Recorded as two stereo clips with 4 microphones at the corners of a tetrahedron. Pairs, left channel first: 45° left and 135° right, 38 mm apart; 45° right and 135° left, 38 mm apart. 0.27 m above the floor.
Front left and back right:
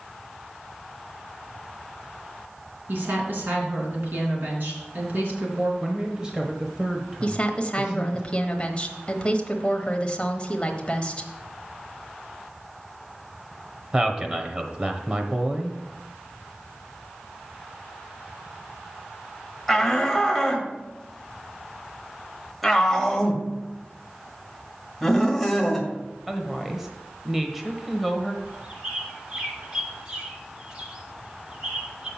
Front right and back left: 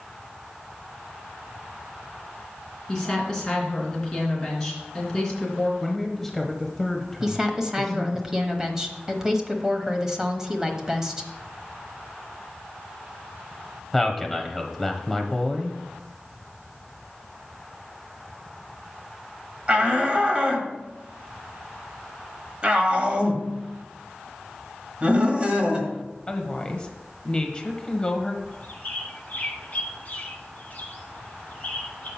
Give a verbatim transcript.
He sat beside her on the piano bench and placed before When we have discovered the third He term, sat beside her on the piano bench and placed before her the songs he liked best. How can I help that, my boy? Ah! Ow! Otherwise, nature can go her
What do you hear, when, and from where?
2.9 s a woman speaking: 115° right, 3 m
5.8 s a man speaking: 115° right, 1.1 m
7.2 s a woman speaking: 70° left, 1.0 m
13.9 s a man speaking: 125° right, 1.0 m
19.7 s a shout: 130° left, 1.6 m
26.3 s a woman speaking: 60° right, 1.1 m
28.4 s a bird: 80° right, 1.7 m